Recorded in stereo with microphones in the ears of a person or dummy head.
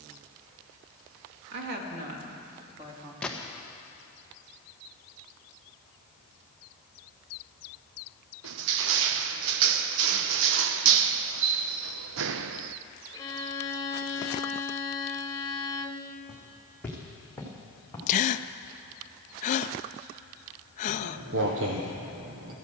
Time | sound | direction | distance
1.5 | a woman speaking | 65° right (ahead or behind) | 2.5 m
3.2 | a gunshot | 5° left (ahead or behind) | 1.4 m
8.4 | crushing | 70° right (ahead or behind) | 0.7 m
13.1 | a violin | 20° left (ahead or behind) | 2.0 m
16.3 | footsteps | centre (ahead or behind) | 3.5 m
18.1 | a gasp | 40° left (ahead or behind) | 0.5 m
20.9 | footsteps | 60° right (ahead or behind) | 3 m